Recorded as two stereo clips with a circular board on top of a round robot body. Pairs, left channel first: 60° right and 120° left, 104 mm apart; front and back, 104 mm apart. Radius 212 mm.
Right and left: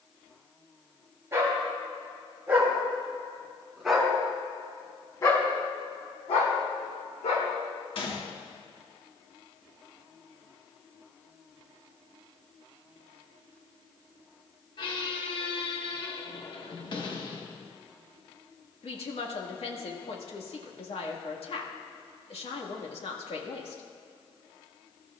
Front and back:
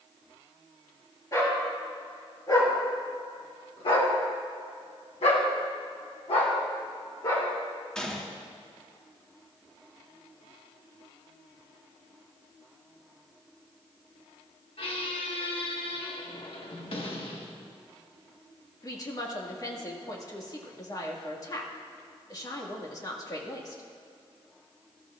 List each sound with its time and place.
1.3 s a dog barking: 55° left, 4.5 m; by 7.5 s 60° right, 2.5 m
8.0 s a gunshot: 85° right, 2 m
14.8 s a squeak: 25° right, 1.6 m
18.8 s a woman speaking: 50° right, 2 m